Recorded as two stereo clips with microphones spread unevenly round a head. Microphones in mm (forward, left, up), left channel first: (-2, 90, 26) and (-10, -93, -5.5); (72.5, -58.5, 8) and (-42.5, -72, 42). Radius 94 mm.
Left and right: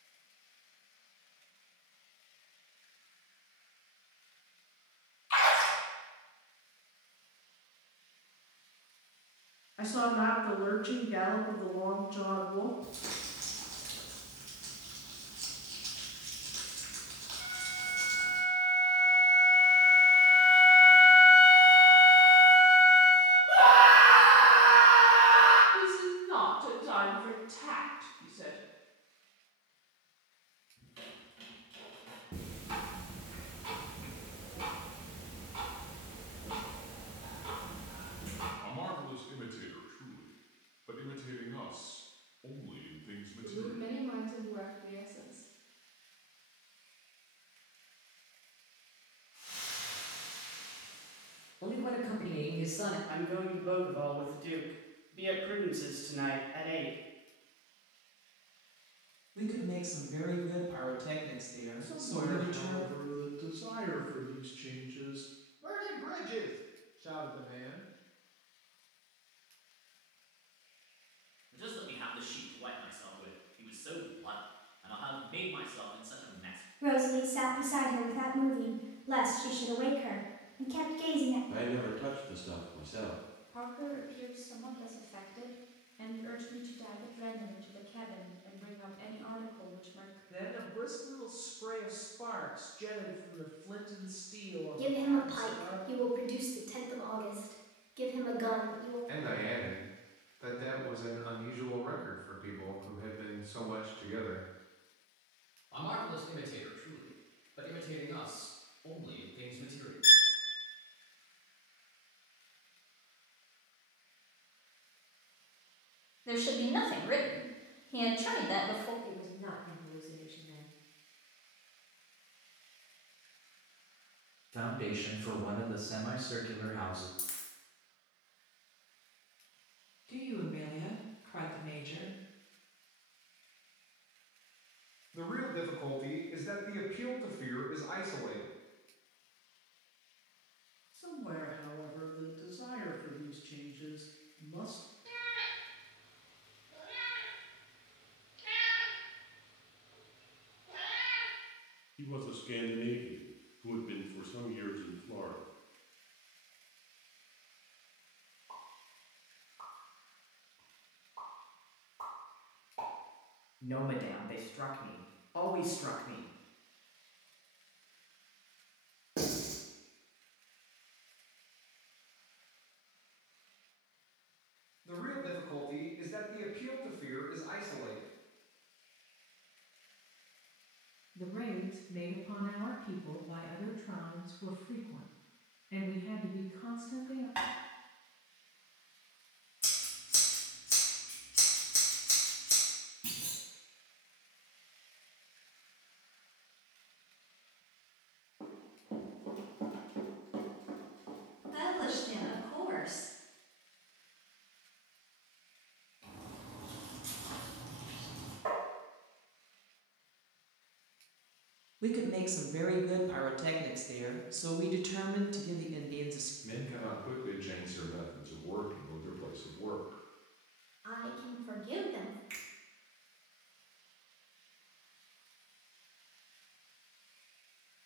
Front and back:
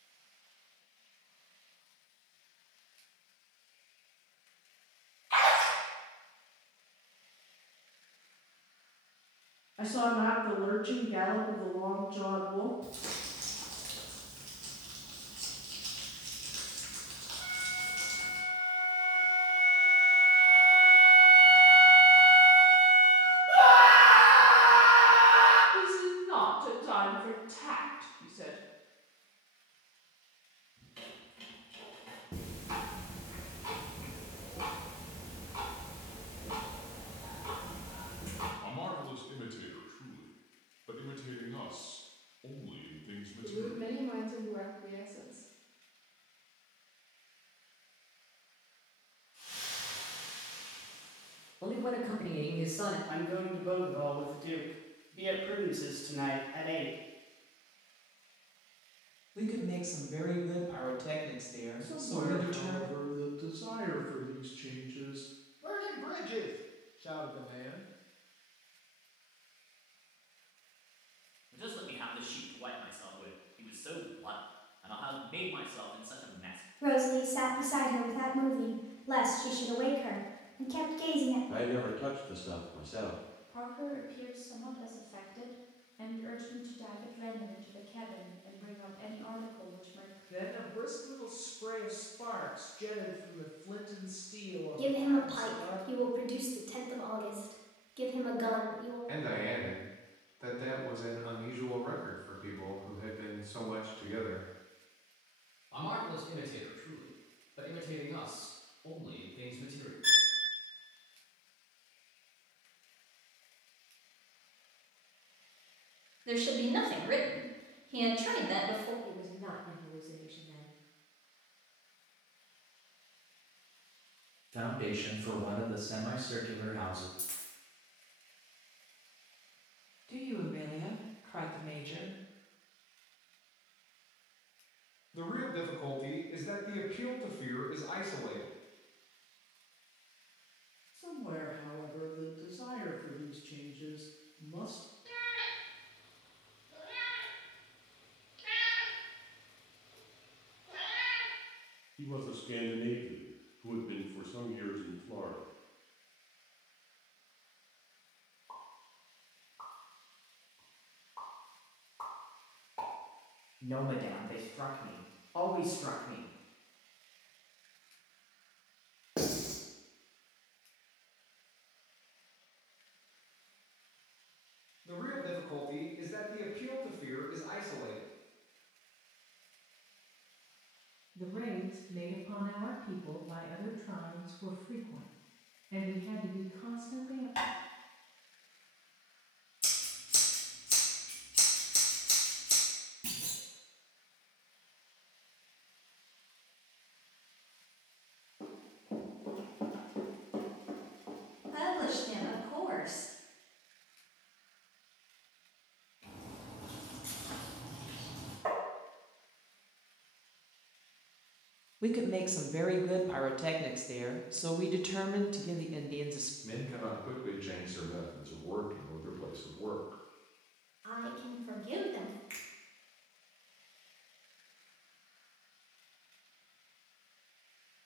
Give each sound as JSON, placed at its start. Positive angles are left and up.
{"t": 5.3, "sound": "a splash", "azimuth_deg": 70, "distance_m": 1.1}
{"t": 9.8, "sound": "a woman speaking", "azimuth_deg": 50, "distance_m": 0.6}
{"t": 12.8, "sound": "crumpling", "azimuth_deg": -145, "distance_m": 1.1}
{"t": 17.4, "sound": "a flute", "azimuth_deg": 85, "distance_m": 0.8}
{"t": 23.5, "sound": "a scream", "azimuth_deg": -145, "distance_m": 0.8}
{"t": 25.7, "sound": "a woman speaking", "azimuth_deg": -45, "distance_m": 0.8}
{"t": 30.8, "sound": "a squeak", "azimuth_deg": -85, "distance_m": 1.4}
{"t": 32.3, "sound": "ticking", "azimuth_deg": -105, "distance_m": 0.9}
{"t": 38.6, "sound": "a man speaking", "azimuth_deg": 5, "distance_m": 0.7}
{"t": 43.4, "sound": "a woman speaking", "azimuth_deg": -90, "distance_m": 1.9}
{"t": 49.3, "sound": "a splash", "azimuth_deg": 35, "distance_m": 1.4}
{"t": 51.6, "sound": "a man speaking", "azimuth_deg": 40, "distance_m": 0.8}
{"t": 53.1, "sound": "a man speaking", "azimuth_deg": -110, "distance_m": 1.9}
{"t": 59.4, "sound": "a woman speaking", "azimuth_deg": -75, "distance_m": 1.7}
{"t": 61.8, "sound": "a man speaking", "azimuth_deg": -120, "distance_m": 0.7}
{"t": 65.6, "sound": "a man speaking", "azimuth_deg": -25, "distance_m": 0.8}
{"t": 71.5, "sound": "a man speaking", "azimuth_deg": -90, "distance_m": 1.0}
{"t": 76.8, "sound": "a woman speaking", "azimuth_deg": -45, "distance_m": 1.0}
{"t": 81.5, "sound": "a man speaking", "azimuth_deg": -70, "distance_m": 1.2}
{"t": 83.5, "sound": "a woman speaking", "azimuth_deg": 25, "distance_m": 1.1}
{"t": 90.3, "sound": "a woman speaking", "azimuth_deg": -5, "distance_m": 0.7}
{"t": 94.8, "sound": "a woman speaking", "azimuth_deg": -120, "distance_m": 0.9}
{"t": 99.1, "sound": "a man speaking", "azimuth_deg": -100, "distance_m": 1.8}
{"t": 105.7, "sound": "a man speaking", "azimuth_deg": 35, "distance_m": 1.3}
{"t": 110.0, "sound": "a violin", "azimuth_deg": 105, "distance_m": 0.8}
{"t": 116.3, "sound": "a woman speaking", "azimuth_deg": 170, "distance_m": 0.6}
{"t": 119.0, "sound": "a woman speaking", "azimuth_deg": 80, "distance_m": 0.9}
{"t": 124.5, "sound": "a man speaking", "azimuth_deg": -140, "distance_m": 0.7}
{"t": 127.2, "sound": "a dropped coin", "azimuth_deg": 60, "distance_m": 0.7}
{"t": 130.1, "sound": "a woman speaking", "azimuth_deg": 50, "distance_m": 0.9}
{"t": 135.1, "sound": "a man speaking", "azimuth_deg": 5, "distance_m": 0.8}
{"t": 140.9, "sound": "a man speaking", "azimuth_deg": 50, "distance_m": 0.9}
{"t": 145.1, "sound": "a cat meowing", "azimuth_deg": -120, "distance_m": 0.7}
{"t": 152.0, "sound": "a man speaking", "azimuth_deg": 45, "distance_m": 0.5}
{"t": 158.5, "sound": "a pop", "azimuth_deg": -50, "distance_m": 1.6}
{"t": 163.6, "sound": "a man speaking", "azimuth_deg": 40, "distance_m": 0.6}
{"t": 169.2, "sound": "writing", "azimuth_deg": -80, "distance_m": 0.9}
{"t": 174.8, "sound": "a man speaking", "azimuth_deg": 20, "distance_m": 1.2}
{"t": 181.2, "sound": "a woman speaking", "azimuth_deg": 120, "distance_m": 1.0}
{"t": 187.4, "sound": "tapping", "azimuth_deg": 0, "distance_m": 0.8}
{"t": 189.6, "sound": "scissors", "azimuth_deg": 5, "distance_m": 1.2}
{"t": 193.0, "sound": "a clunk", "azimuth_deg": -160, "distance_m": 0.8}
{"t": 198.4, "sound": "running footsteps", "azimuth_deg": -10, "distance_m": 1.3}
{"t": 201.5, "sound": "a woman speaking", "azimuth_deg": -100, "distance_m": 1.5}
{"t": 206.0, "sound": "footsteps", "azimuth_deg": -25, "distance_m": 1.1}
{"t": 208.4, "sound": "tapping", "azimuth_deg": -100, "distance_m": 1.9}
{"t": 211.8, "sound": "a woman speaking", "azimuth_deg": -85, "distance_m": 0.6}
{"t": 216.4, "sound": "a man speaking", "azimuth_deg": 50, "distance_m": 0.8}
{"t": 220.8, "sound": "a woman speaking", "azimuth_deg": -145, "distance_m": 0.8}
{"t": 222.3, "sound": "a finger snap", "azimuth_deg": -100, "distance_m": 1.0}